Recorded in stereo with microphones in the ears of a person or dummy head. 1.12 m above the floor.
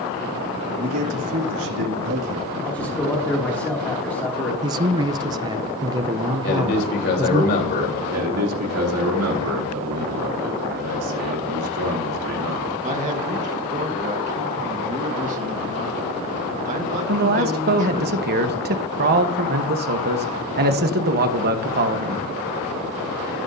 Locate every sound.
0.8 s a man speaking: 65° right (ahead or behind), 2 m
2.6 s a man speaking: 5° left (ahead or behind), 2.5 m
4.6 s a man speaking: 20° right (ahead or behind), 0.6 m
6.4 s a man speaking: 50° left (ahead or behind), 3.5 m
8.1 s a man speaking: 75° right (ahead or behind), 2.5 m
12.8 s a man speaking: 40° right (ahead or behind), 1.6 m
17.1 s a man speaking: 45° right (ahead or behind), 1.0 m